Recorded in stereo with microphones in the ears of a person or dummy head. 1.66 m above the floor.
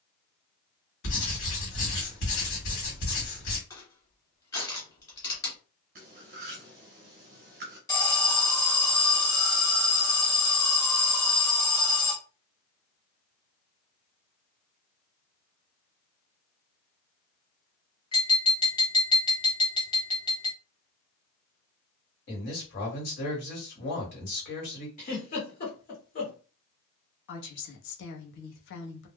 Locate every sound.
1.0 s writing: 60° left (ahead or behind), 1.5 m
3.7 s crushing: 25° left (ahead or behind), 1.6 m
6.0 s cutlery clinking: 40° right (ahead or behind), 0.9 m
7.9 s an alarm: 20° left (ahead or behind), 0.7 m
18.1 s tapping: 25° left (ahead or behind), 0.9 m
22.3 s a man speaking: 60° left (ahead or behind), 1.3 m
25.0 s a giggle: 45° left (ahead or behind), 1.1 m
27.3 s a woman speaking: 65° left (ahead or behind), 0.7 m